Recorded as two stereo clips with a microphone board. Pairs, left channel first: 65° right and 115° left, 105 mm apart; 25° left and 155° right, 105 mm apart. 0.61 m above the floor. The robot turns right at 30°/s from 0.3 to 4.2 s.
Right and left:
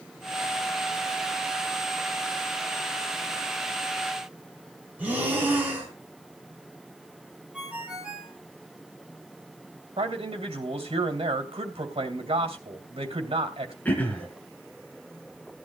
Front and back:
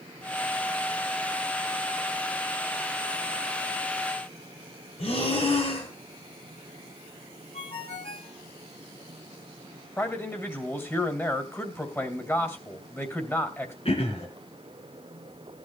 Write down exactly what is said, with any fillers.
Private individuals here and there could proclaim the gospel. They could not ex-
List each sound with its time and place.
5.0 s breathing: 35° left, 5 m
7.5 s a ringtone: 30° left, 4 m
10.0 s a man speaking: 90° left, 2.5 m
13.8 s throat clearing: 5° left, 3 m